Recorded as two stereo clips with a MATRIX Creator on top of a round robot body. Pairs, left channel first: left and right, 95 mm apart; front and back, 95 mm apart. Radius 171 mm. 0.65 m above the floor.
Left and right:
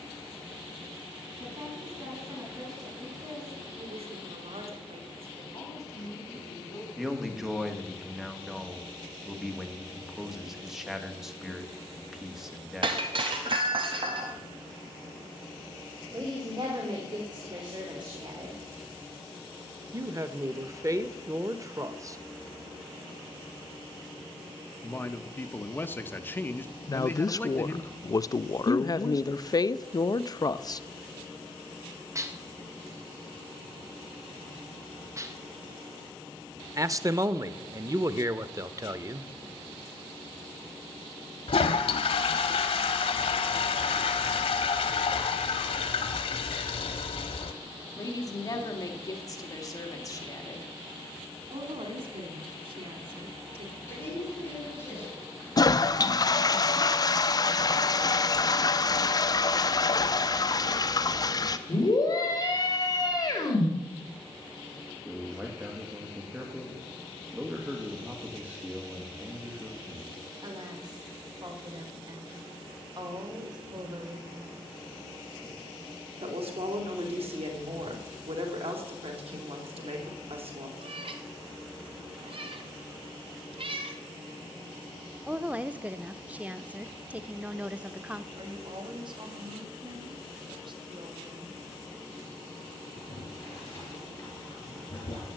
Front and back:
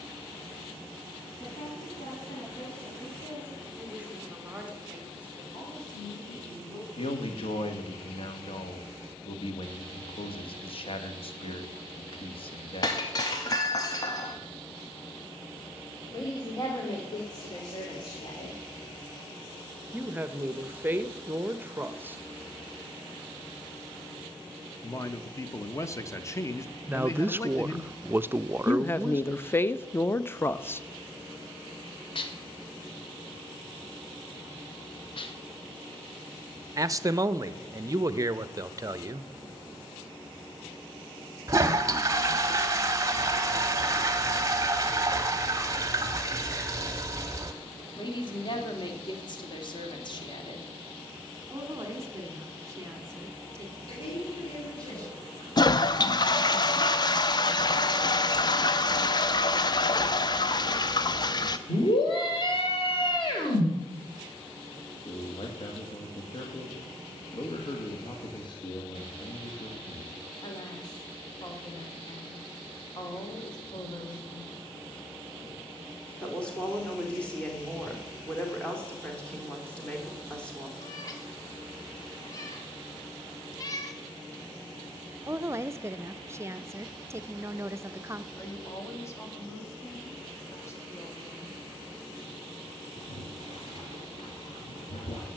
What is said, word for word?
The only joy that we may now know will be when he composes his shattered spirit in peace and death. Please never make gifts to your servants shattered. You have neither faith nor trust. The mind of the people in Wessex had changed. Now this water him. was the water You have wisdom. neither faith nor trust. Ask them only, and you will hear what they'll tell you. Ladies never make gifts to their servants, she added. Oh, no, it is good enough, she answered, to praise the good magician. The white Babbler was careful, lowered her to the top of his scale and claimed her to a king. Alas, faltered Antipater, all is for ruin. But we'll swallow no Medici anymore, whatever else the French king wants to make us swallow. Oh no, it is good enough, she answered, taking no notice of the compliment. Are you always on the move, Henry? Asked the old woman.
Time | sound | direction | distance
1.4 | a woman speaking | 40° right | 6.5 m
3.8 | a woman speaking | 105° right | 2 m
5.5 | a woman speaking | 35° left | 6.5 m
7.0 | a man speaking | 5° right | 1.7 m
12.8 | breaking glass | 55° right | 0.8 m
16.1 | a woman speaking | 45° right | 2 m
19.9 | a woman speaking | 120° right | 1.0 m
24.8 | a man speaking | 35° left | 1.0 m
26.9 | a man speaking | 120° left | 0.6 m
28.7 | a woman speaking | 60° left | 0.7 m
32.1 | dishes clattering | 30° right | 1.3 m
36.8 | a man speaking | 135° right | 0.7 m
41.5 | a toilet flushing | 120° left | 0.7 m
48.0 | a woman speaking | 35° left | 2.5 m
51.5 | a woman speaking | 115° right | 2 m
53.9 | a woman speaking | 25° left | 8.5 m
55.6 | a toilet flushing | 45° left | 0.8 m
61.7 | a scream | 40° left | 3.5 m
65.0 | a man speaking | 20° right | 1.8 m
70.4 | a woman speaking | 45° right | 2.5 m
76.2 | a woman speaking | 80° right | 3 m
80.8 | a cat meowing | 55° right | 0.9 m
85.3 | a woman speaking | 150° right | 0.7 m
88.4 | a woman speaking | 60° right | 2 m
93.0 | boiling | 25° left | 5.5 m